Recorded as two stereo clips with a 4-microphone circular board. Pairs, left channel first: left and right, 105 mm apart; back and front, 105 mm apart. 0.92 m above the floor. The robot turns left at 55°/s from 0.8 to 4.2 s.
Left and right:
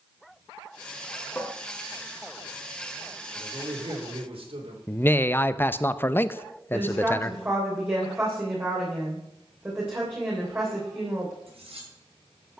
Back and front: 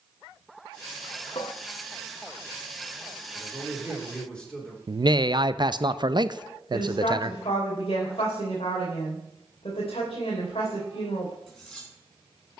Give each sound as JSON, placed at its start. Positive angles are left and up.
{"t": 1.4, "sound": "a cupboard door", "azimuth_deg": 160, "distance_m": 1.3}
{"t": 3.3, "sound": "a man speaking", "azimuth_deg": -50, "distance_m": 3.5}
{"t": 4.9, "sound": "a man speaking", "azimuth_deg": 25, "distance_m": 0.5}
{"t": 6.7, "sound": "a woman speaking", "azimuth_deg": -160, "distance_m": 3.0}
{"t": 11.5, "sound": "cutlery clinking", "azimuth_deg": -95, "distance_m": 5.0}